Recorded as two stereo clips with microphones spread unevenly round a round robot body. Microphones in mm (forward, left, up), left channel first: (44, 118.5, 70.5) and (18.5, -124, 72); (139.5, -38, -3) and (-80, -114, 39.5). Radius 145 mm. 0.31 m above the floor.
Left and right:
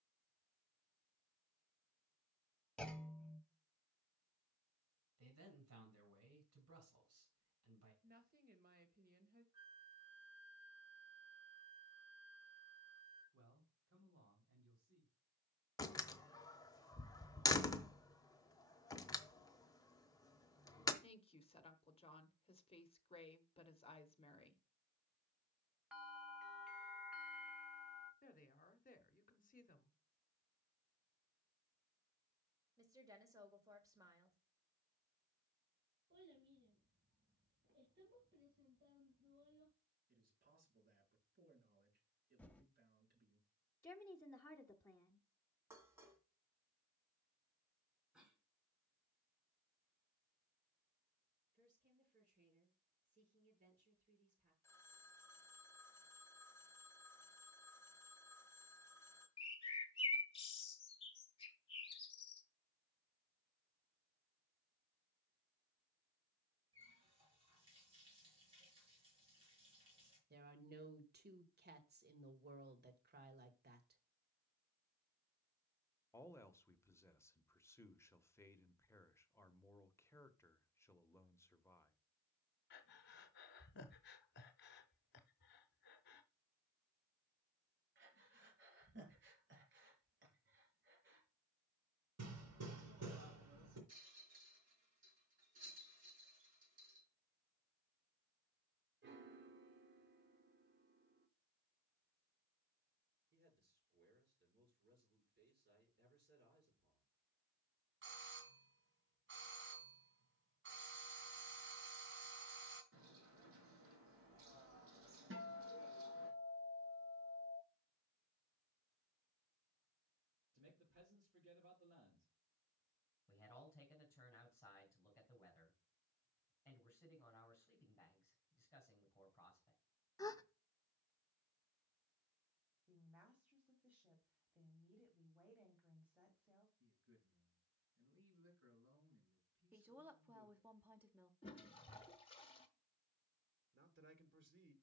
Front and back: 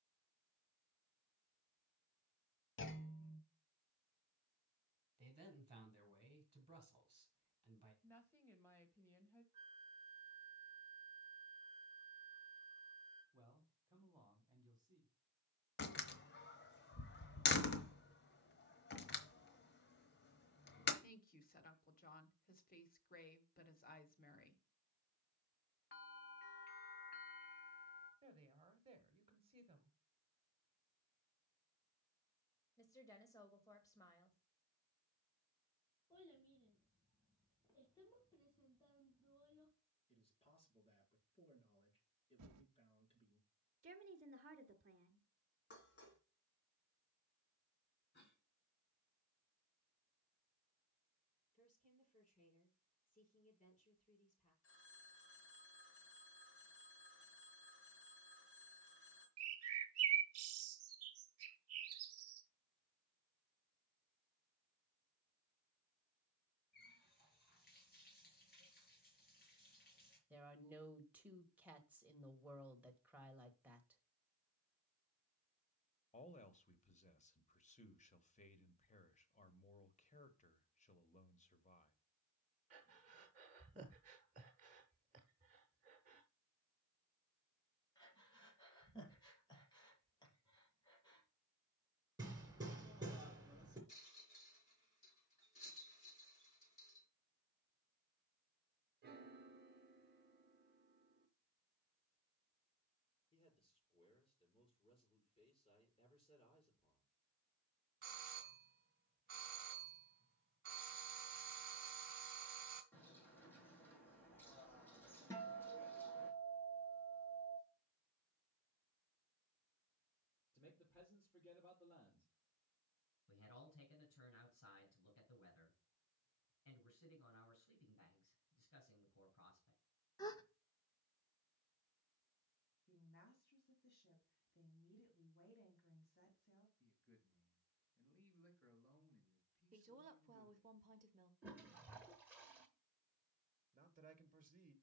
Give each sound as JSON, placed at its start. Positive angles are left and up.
{"t": 2.8, "sound": "a clunk", "azimuth_deg": 0, "distance_m": 1.2}
{"t": 5.2, "sound": "a man speaking", "azimuth_deg": -90, "distance_m": 4.0}
{"t": 8.0, "sound": "a woman speaking", "azimuth_deg": -50, "distance_m": 2.0}
{"t": 9.5, "sound": "a flute", "azimuth_deg": -95, "distance_m": 3.0}
{"t": 13.3, "sound": "a man speaking", "azimuth_deg": -85, "distance_m": 2.5}
{"t": 15.8, "sound": "a door slam", "azimuth_deg": 10, "distance_m": 1.1}
{"t": 21.0, "sound": "a woman speaking", "azimuth_deg": 25, "distance_m": 1.2}
{"t": 25.9, "sound": "a bell", "azimuth_deg": -10, "distance_m": 3.0}
{"t": 28.2, "sound": "a woman speaking", "azimuth_deg": 130, "distance_m": 1.2}
{"t": 32.8, "sound": "a woman speaking", "azimuth_deg": -30, "distance_m": 1.7}
{"t": 36.1, "sound": "a child speaking", "azimuth_deg": -55, "distance_m": 3.0}
{"t": 40.1, "sound": "a man speaking", "azimuth_deg": -45, "distance_m": 5.5}
{"t": 42.4, "sound": "typing on a keyboard", "azimuth_deg": 170, "distance_m": 0.6}
{"t": 43.8, "sound": "a woman speaking", "azimuth_deg": 155, "distance_m": 1.1}
{"t": 45.7, "sound": "dishes clattering", "azimuth_deg": -15, "distance_m": 2.5}
{"t": 48.1, "sound": "a cough", "azimuth_deg": -10, "distance_m": 3.0}
{"t": 51.5, "sound": "a woman speaking", "azimuth_deg": -45, "distance_m": 6.0}
{"t": 54.6, "sound": "a phone ringing", "azimuth_deg": 5, "distance_m": 1.6}
{"t": 59.4, "sound": "a bird", "azimuth_deg": 155, "distance_m": 0.6}
{"t": 66.7, "sound": "a running tap", "azimuth_deg": -25, "distance_m": 4.0}
{"t": 70.3, "sound": "a woman speaking", "azimuth_deg": -70, "distance_m": 1.4}
{"t": 76.1, "sound": "a man speaking", "azimuth_deg": 10, "distance_m": 1.0}
{"t": 82.7, "sound": "breathing", "azimuth_deg": 135, "distance_m": 0.8}
{"t": 88.0, "sound": "breathing", "azimuth_deg": -55, "distance_m": 4.5}
{"t": 92.2, "sound": "hammering", "azimuth_deg": -85, "distance_m": 3.5}
{"t": 93.9, "sound": "a rattle", "azimuth_deg": -40, "distance_m": 5.5}
{"t": 99.0, "sound": "a piano", "azimuth_deg": -120, "distance_m": 1.3}
{"t": 103.3, "sound": "a man speaking", "azimuth_deg": -45, "distance_m": 6.0}
{"t": 108.0, "sound": "a doorbell", "azimuth_deg": -115, "distance_m": 2.0}
{"t": 112.9, "sound": "a bird", "azimuth_deg": -65, "distance_m": 4.0}
{"t": 115.3, "sound": "a guitar", "azimuth_deg": -55, "distance_m": 3.0}
{"t": 120.5, "sound": "a man speaking", "azimuth_deg": -60, "distance_m": 5.5}
{"t": 123.3, "sound": "a man speaking", "azimuth_deg": 5, "distance_m": 3.5}
{"t": 130.2, "sound": "a gasp", "azimuth_deg": 25, "distance_m": 0.8}
{"t": 132.9, "sound": "a woman speaking", "azimuth_deg": -10, "distance_m": 2.5}
{"t": 136.8, "sound": "a man speaking", "azimuth_deg": -60, "distance_m": 5.0}
{"t": 139.7, "sound": "a woman speaking", "azimuth_deg": -170, "distance_m": 1.0}
{"t": 141.4, "sound": "a toilet flushing", "azimuth_deg": 100, "distance_m": 1.3}
{"t": 143.7, "sound": "a man speaking", "azimuth_deg": -110, "distance_m": 1.6}